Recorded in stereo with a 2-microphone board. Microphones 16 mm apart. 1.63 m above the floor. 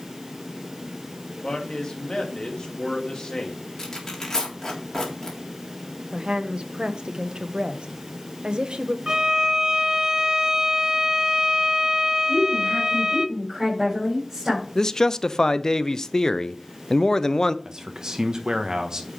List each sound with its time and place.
1.4 s a man speaking: 50° left (ahead or behind), 2.5 m
3.8 s tearing paper: 35° left (ahead or behind), 3.5 m
6.1 s a woman speaking: 60° right (ahead or behind), 1.2 m
9.1 s a violin: 35° right (ahead or behind), 0.7 m
12.3 s a woman speaking: centre (ahead or behind), 5.5 m
14.8 s a man speaking: 30° left (ahead or behind), 0.6 m
17.6 s a man speaking: 35° right (ahead or behind), 1.2 m